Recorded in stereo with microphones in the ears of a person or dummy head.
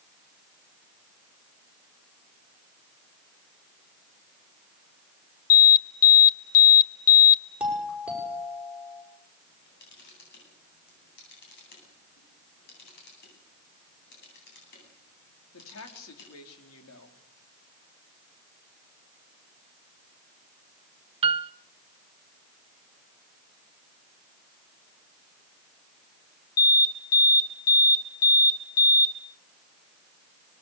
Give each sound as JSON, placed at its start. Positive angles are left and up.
{"t": 5.5, "sound": "an alarm", "side_deg": 50, "distance_m": 1.5}
{"t": 7.6, "sound": "a doorbell", "side_deg": -5, "distance_m": 6.0}
{"t": 9.4, "sound": "a camera shutter", "side_deg": 60, "distance_m": 9.5}
{"t": 15.5, "sound": "a woman speaking", "side_deg": 85, "distance_m": 4.5}
{"t": 21.2, "sound": "a piano", "side_deg": -30, "distance_m": 0.8}
{"t": 26.6, "sound": "an alarm", "side_deg": 50, "distance_m": 8.5}